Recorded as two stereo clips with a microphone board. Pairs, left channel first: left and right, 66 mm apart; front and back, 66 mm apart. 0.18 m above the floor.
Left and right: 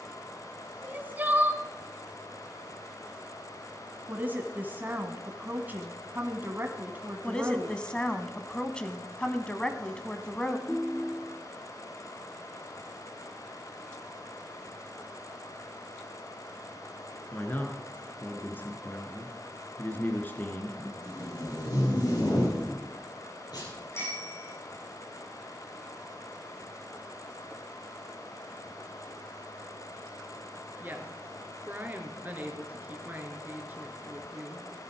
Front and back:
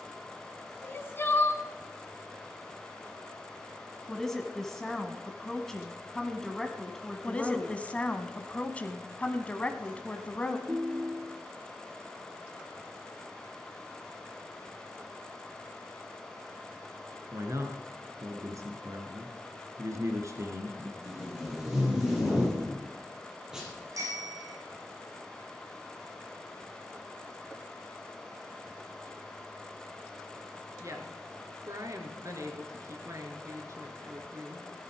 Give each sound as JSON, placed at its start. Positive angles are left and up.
{"t": 0.8, "sound": "crying", "azimuth_deg": -35, "distance_m": 1.2}
{"t": 4.1, "sound": "a woman speaking", "azimuth_deg": -75, "distance_m": 1.2}
{"t": 7.2, "sound": "a woman speaking", "azimuth_deg": 35, "distance_m": 1.1}
{"t": 10.7, "sound": "a ringtone", "azimuth_deg": 160, "distance_m": 0.6}
{"t": 17.3, "sound": "a man speaking", "azimuth_deg": 150, "distance_m": 2.0}
{"t": 21.0, "sound": "tape being pulled", "azimuth_deg": 100, "distance_m": 6.0}
{"t": 23.9, "sound": "a bicycle bell", "azimuth_deg": 145, "distance_m": 6.5}
{"t": 30.8, "sound": "a woman speaking", "azimuth_deg": -150, "distance_m": 2.5}